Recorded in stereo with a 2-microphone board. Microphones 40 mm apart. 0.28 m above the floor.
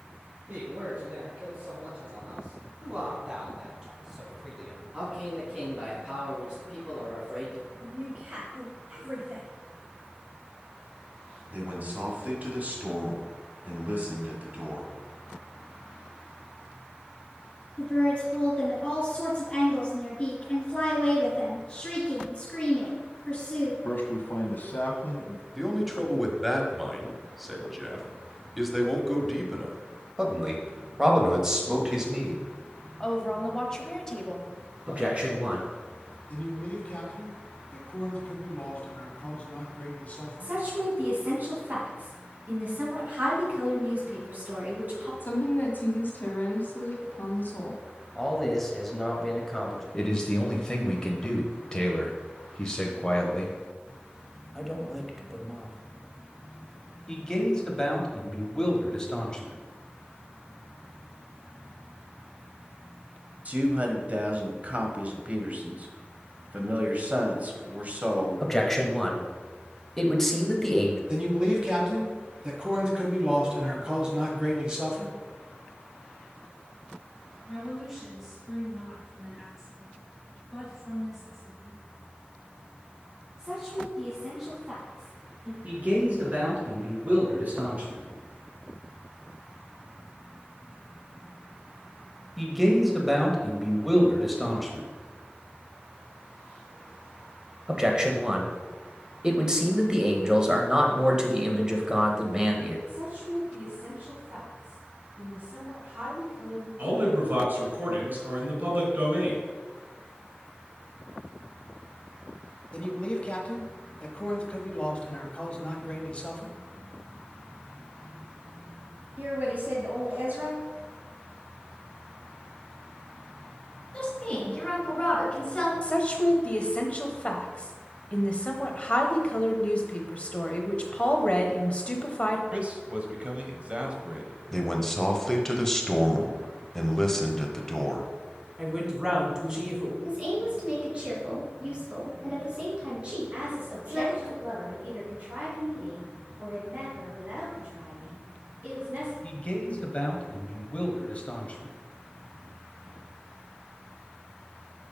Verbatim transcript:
The words are going to kill so much on us. Well, that, that so freely. How came the king by a power which people are afraid to wreak havoc with everything? They went softly to the storeroom and listened at the door. The birds fold them at all sorts of angles in their beak and fly away with them, shrieking and screaming, pursued. First we find the sapling. The only trouble with that mine, said Jeff, is they won't go deep enough. Suddenly, Robin Hood smote his knee. Over on the watch rear table. Objection one. Then you believe, Captain, according to the laws that our cause not great to suffer. Such were the essential facts in the somewhat highly colored newspaper story which popped something that seems tyrannously upon the soul. All this has not been accomplished. It is the only thing we can do, Taylor, he said quietly. I don't like to put him off. He gazed about in bewildered astonishment. Two hundred thousand copies of Peterson's Familiar Sons were sold. Objection one. It would seem that the eighth. Then you believe, Captain, that Corinth could be lost and her cause not greatly suffer? Revolutions spring not from an accident, but from necessity. Such were the essential facts. He gazed about in bewildered astonishment. He gazed about in bewildered astonishment. Objection one. It would seem that the angels are not more to the image of God than man is. Such were the essential facts in the somewhat highly colored. All LibriVox recordings are in the public domain. Then you believe, Captain, that Corinth could be lost and our cause not greatly suffer? Hear what he said to old Ezra? Just think, your Uncle Robert can sell. Such were the essential facts in the somewhat highly colored newspaper story which Paul read in stupefied. Chris was becoming exasperated. They went softly to the storeroom and listened at the door. I went round to see who. His aim was to make it cheerful, useful, and at the same time cheap, as a subject of lover, either contriving being or if never without contriving. It was necessary. He gazed about in bewildered astonishment.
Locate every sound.
0.5 s a man speaking: 50° right (ahead or behind), 4 m; by 4.8 s 5° left (ahead or behind), 1.5 m
4.9 s a man speaking: 35° right (ahead or behind), 2.5 m
7.8 s a woman speaking: 45° right (ahead or behind), 1.4 m
11.5 s a man speaking: 45° right (ahead or behind), 2.0 m
17.8 s a woman speaking: 30° left (ahead or behind), 3 m
23.8 s a man speaking: 55° left (ahead or behind), 1.5 m
25.5 s a man speaking: 5° right (ahead or behind), 1.3 m
30.2 s a man speaking: 20° right (ahead or behind), 1.3 m
33.0 s a woman speaking: 15° left (ahead or behind), 1.2 m
34.9 s a man speaking: 30° right (ahead or behind), 2.5 m
36.3 s a man speaking: 40° left (ahead or behind), 1.7 m
40.4 s a woman speaking: 45° right (ahead or behind), 3 m
45.2 s a woman speaking: 50° left (ahead or behind), 1.8 m
48.1 s a man speaking: 5° left (ahead or behind), 1.5 m
49.9 s a man speaking: 20° left (ahead or behind), 0.9 m
54.5 s a man speaking: 5° right (ahead or behind), 1.1 m
57.1 s a man speaking: 15° left (ahead or behind), 1.3 m
63.5 s a man speaking: 40° right (ahead or behind), 1.1 m
68.4 s a man speaking: 10° left (ahead or behind), 1.2 m
71.1 s a man speaking: 20° right (ahead or behind), 1.9 m
77.5 s a woman speaking: 10° right (ahead or behind), 2.0 m
83.4 s a woman speaking: 15° right (ahead or behind), 2 m
85.6 s a man speaking: 40° right (ahead or behind), 3 m
92.4 s a man speaking: 5° right (ahead or behind), 1.2 m
97.7 s a man speaking: 20° right (ahead or behind), 1.1 m
102.9 s a woman speaking: 55° right (ahead or behind), 2.5 m
106.8 s a man speaking: 55° right (ahead or behind), 3 m
112.7 s a man speaking: 30° left (ahead or behind), 1.2 m
119.2 s a woman speaking: 50° right (ahead or behind), 1.9 m
123.9 s a woman speaking: 25° left (ahead or behind), 3.5 m
125.8 s a woman speaking: 30° left (ahead or behind), 1.0 m
132.5 s a man speaking: 30° right (ahead or behind), 1.1 m
134.5 s a man speaking: 10° left (ahead or behind), 1.0 m
138.6 s a woman speaking: 20° right (ahead or behind), 2.0 m
140.0 s a woman speaking: 25° right (ahead or behind), 3 m
143.3 s a woman speaking: 50° right (ahead or behind), 2.5 m
149.2 s a man speaking: 35° left (ahead or behind), 1.3 m